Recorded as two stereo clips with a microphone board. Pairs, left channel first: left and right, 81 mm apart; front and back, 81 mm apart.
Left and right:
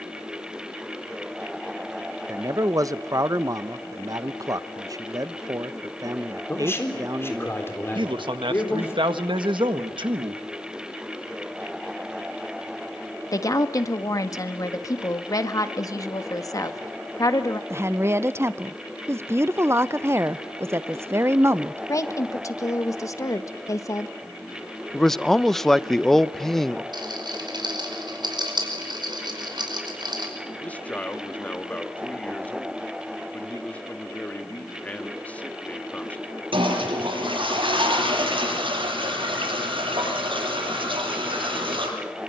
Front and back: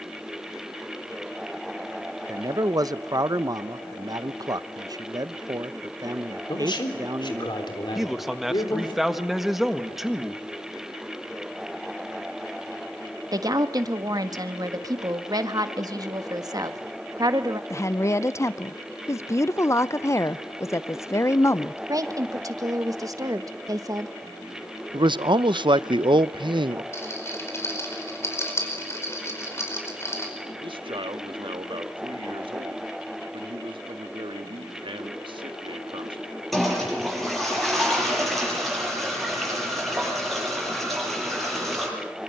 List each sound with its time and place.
2.3 s a man speaking: 140° right, 0.6 m
6.5 s a man speaking: 25° left, 4 m
8.0 s a man speaking: 95° right, 1.5 m
13.3 s a woman speaking: 135° left, 1.5 m
17.7 s a woman speaking: 45° right, 0.6 m
21.9 s a woman speaking: 135° left, 1.5 m
24.9 s a man speaking: 175° left, 0.6 m
26.9 s a rattle: 60° right, 5 m
30.6 s a man speaking: 160° left, 1.8 m
36.5 s a toilet flushing: 90° right, 7.5 m